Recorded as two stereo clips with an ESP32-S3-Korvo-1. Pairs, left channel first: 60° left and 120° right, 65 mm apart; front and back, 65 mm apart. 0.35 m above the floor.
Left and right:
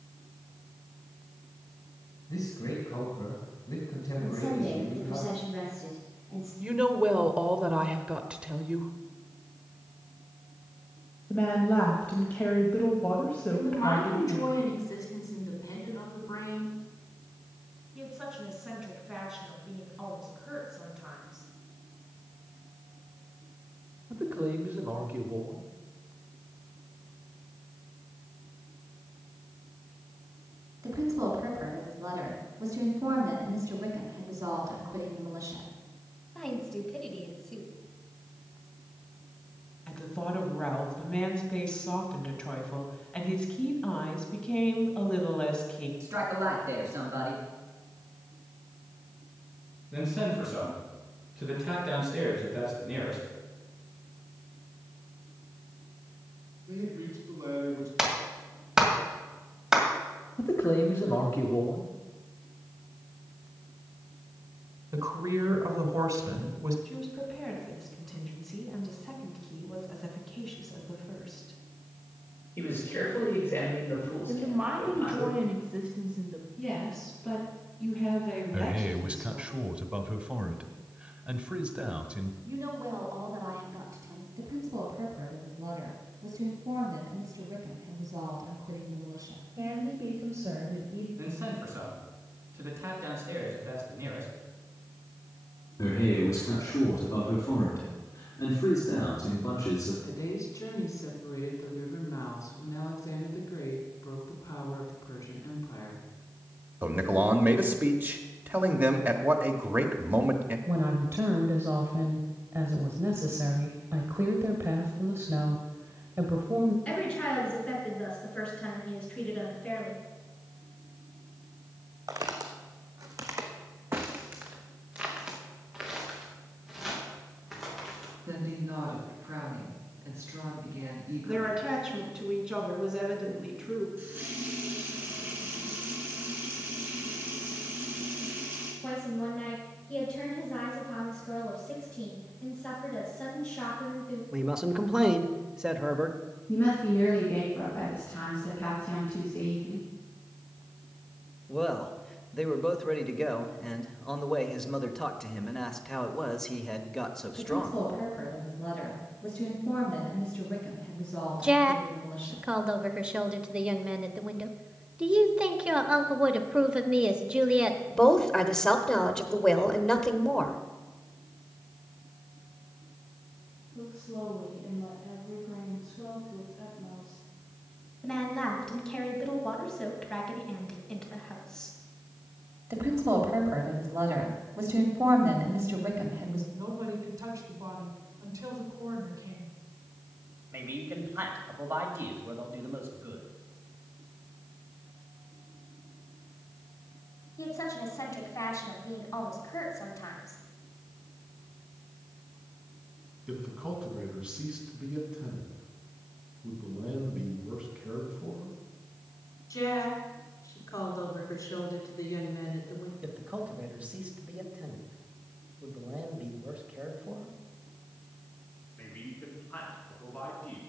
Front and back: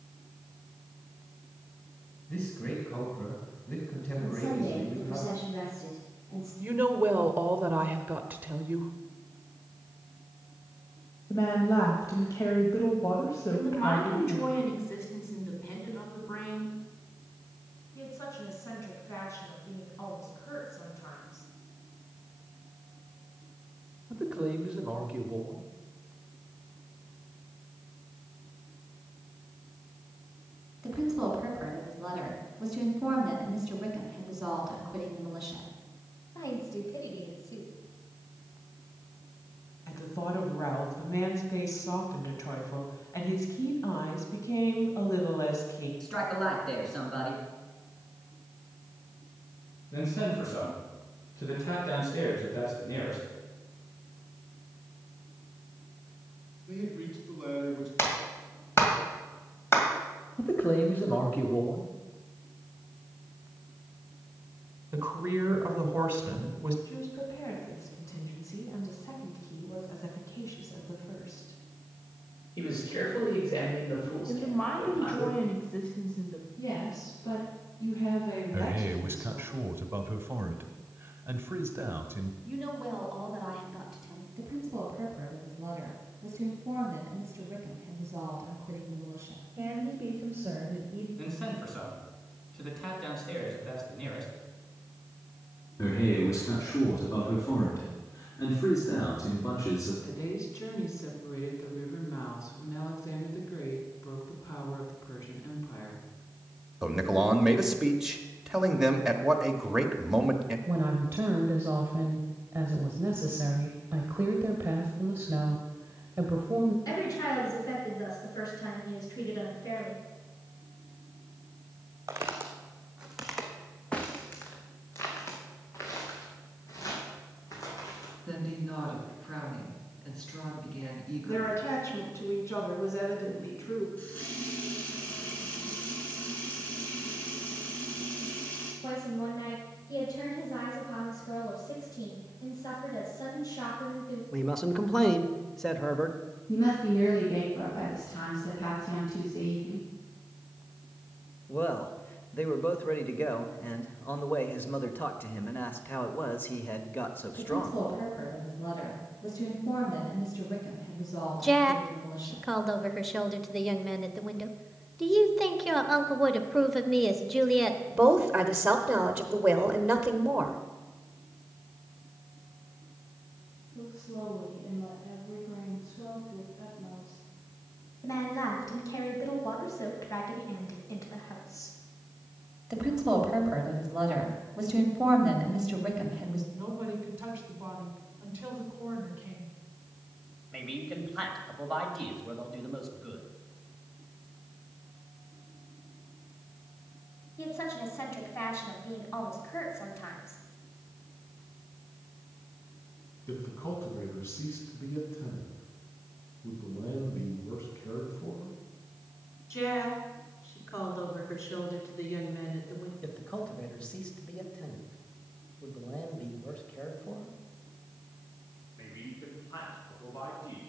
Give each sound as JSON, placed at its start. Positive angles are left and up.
{"t": 2.3, "sound": "a man speaking", "azimuth_deg": 55, "distance_m": 3.0}
{"t": 4.2, "sound": "a woman speaking", "azimuth_deg": -35, "distance_m": 5.0}
{"t": 6.6, "sound": "a woman speaking", "azimuth_deg": -175, "distance_m": 1.0}
{"t": 11.3, "sound": "a woman speaking", "azimuth_deg": 0, "distance_m": 1.4}
{"t": 13.5, "sound": "a woman speaking", "azimuth_deg": 45, "distance_m": 3.5}
{"t": 17.9, "sound": "a woman speaking", "azimuth_deg": -40, "distance_m": 4.0}
{"t": 24.1, "sound": "a man speaking", "azimuth_deg": -125, "distance_m": 1.1}
{"t": 30.8, "sound": "a woman speaking", "azimuth_deg": -95, "distance_m": 3.5}
{"t": 36.4, "sound": "a woman speaking", "azimuth_deg": -25, "distance_m": 2.5}
{"t": 39.9, "sound": "a woman speaking", "azimuth_deg": -15, "distance_m": 2.5}
{"t": 46.0, "sound": "a man speaking", "azimuth_deg": -80, "distance_m": 4.0}
{"t": 49.9, "sound": "a man speaking", "azimuth_deg": -35, "distance_m": 4.5}
{"t": 56.7, "sound": "a man speaking", "azimuth_deg": -100, "distance_m": 4.0}
{"t": 58.0, "sound": "a clap", "azimuth_deg": -40, "distance_m": 2.0}
{"t": 60.4, "sound": "a man speaking", "azimuth_deg": 50, "distance_m": 1.1}
{"t": 64.9, "sound": "a woman speaking", "azimuth_deg": -125, "distance_m": 1.9}
{"t": 66.8, "sound": "a woman speaking", "azimuth_deg": -30, "distance_m": 3.0}
{"t": 72.6, "sound": "a man speaking", "azimuth_deg": 5, "distance_m": 5.5}
{"t": 74.3, "sound": "a woman speaking", "azimuth_deg": -60, "distance_m": 1.2}
{"t": 76.6, "sound": "a woman speaking", "azimuth_deg": -25, "distance_m": 6.0}
{"t": 78.5, "sound": "a man speaking", "azimuth_deg": 180, "distance_m": 1.1}
{"t": 82.5, "sound": "a woman speaking", "azimuth_deg": -100, "distance_m": 2.5}
{"t": 84.4, "sound": "a woman speaking", "azimuth_deg": -135, "distance_m": 3.5}
{"t": 89.6, "sound": "a woman speaking", "azimuth_deg": -130, "distance_m": 1.6}
{"t": 91.2, "sound": "a man speaking", "azimuth_deg": -85, "distance_m": 3.5}
{"t": 95.8, "sound": "a man speaking", "azimuth_deg": 30, "distance_m": 4.0}
{"t": 100.0, "sound": "a woman speaking", "azimuth_deg": 35, "distance_m": 3.0}
{"t": 106.8, "sound": "a man speaking", "azimuth_deg": -105, "distance_m": 1.2}
{"t": 110.7, "sound": "a woman speaking", "azimuth_deg": -140, "distance_m": 1.5}
{"t": 116.8, "sound": "a woman speaking", "azimuth_deg": -15, "distance_m": 5.0}
{"t": 122.1, "sound": "footsteps", "azimuth_deg": -135, "distance_m": 1.6}
{"t": 128.3, "sound": "a woman speaking", "azimuth_deg": -80, "distance_m": 4.0}
{"t": 131.2, "sound": "a woman speaking", "azimuth_deg": -45, "distance_m": 3.5}
{"t": 134.0, "sound": "a running tap", "azimuth_deg": -65, "distance_m": 2.5}
{"t": 138.8, "sound": "a woman speaking", "azimuth_deg": -15, "distance_m": 7.0}
{"t": 144.3, "sound": "a man speaking", "azimuth_deg": -70, "distance_m": 0.8}
{"t": 146.5, "sound": "a woman speaking", "azimuth_deg": 0, "distance_m": 3.5}
{"t": 151.5, "sound": "a man speaking", "azimuth_deg": -20, "distance_m": 1.0}
{"t": 157.4, "sound": "a woman speaking", "azimuth_deg": -10, "distance_m": 4.5}
{"t": 161.4, "sound": "a woman speaking", "azimuth_deg": -90, "distance_m": 0.9}
{"t": 167.9, "sound": "a woman speaking", "azimuth_deg": 125, "distance_m": 1.0}
{"t": 173.8, "sound": "a woman speaking", "azimuth_deg": -30, "distance_m": 4.0}
{"t": 178.0, "sound": "a woman speaking", "azimuth_deg": -20, "distance_m": 2.5}
{"t": 182.7, "sound": "a woman speaking", "azimuth_deg": -100, "distance_m": 1.8}
{"t": 186.5, "sound": "a woman speaking", "azimuth_deg": -115, "distance_m": 2.5}
{"t": 190.5, "sound": "a man speaking", "azimuth_deg": -90, "distance_m": 2.0}
{"t": 197.4, "sound": "a woman speaking", "azimuth_deg": 40, "distance_m": 2.5}
{"t": 203.3, "sound": "a man speaking", "azimuth_deg": -45, "distance_m": 3.0}
{"t": 209.5, "sound": "a woman speaking", "azimuth_deg": 40, "distance_m": 3.0}
{"t": 213.0, "sound": "a man speaking", "azimuth_deg": -65, "distance_m": 1.8}
{"t": 218.8, "sound": "a man speaking", "azimuth_deg": -5, "distance_m": 4.5}